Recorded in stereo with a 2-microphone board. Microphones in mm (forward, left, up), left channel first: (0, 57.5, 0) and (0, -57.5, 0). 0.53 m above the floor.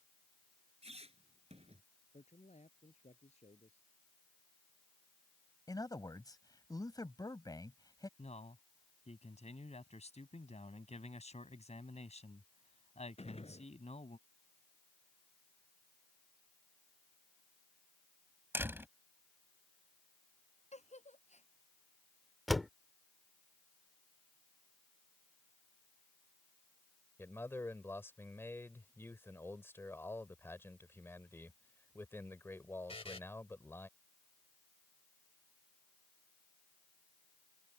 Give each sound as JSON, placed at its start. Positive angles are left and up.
{"t": 0.8, "sound": "a squeak", "side_deg": -70}
{"t": 2.1, "sound": "a man speaking", "side_deg": 80}
{"t": 5.7, "sound": "a man speaking", "side_deg": 35}
{"t": 8.2, "sound": "a man speaking", "side_deg": 80}
{"t": 13.2, "sound": "a gunshot", "side_deg": 65}
{"t": 18.5, "sound": "a door slam", "side_deg": -20}
{"t": 20.7, "sound": "a giggle", "side_deg": 85}
{"t": 22.5, "sound": "a door slam", "side_deg": 0}
{"t": 27.2, "sound": "a man speaking", "side_deg": 20}
{"t": 32.9, "sound": "a buzzer", "side_deg": 60}